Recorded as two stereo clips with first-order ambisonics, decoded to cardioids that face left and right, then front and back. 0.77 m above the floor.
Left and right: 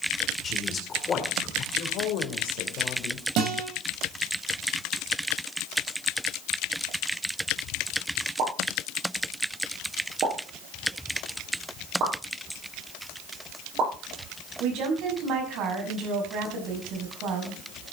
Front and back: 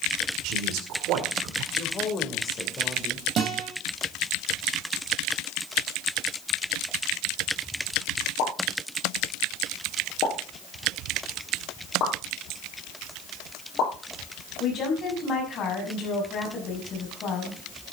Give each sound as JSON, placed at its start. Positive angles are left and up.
{"t": 0.4, "sound": "a man speaking", "azimuth_deg": 155, "distance_m": 2.0}
{"t": 1.8, "sound": "a woman speaking", "azimuth_deg": 70, "distance_m": 3.0}
{"t": 3.4, "sound": "a guitar", "azimuth_deg": -130, "distance_m": 7.5}
{"t": 8.4, "sound": "a pop", "azimuth_deg": -45, "distance_m": 6.5}
{"t": 14.6, "sound": "a woman speaking", "azimuth_deg": -55, "distance_m": 6.0}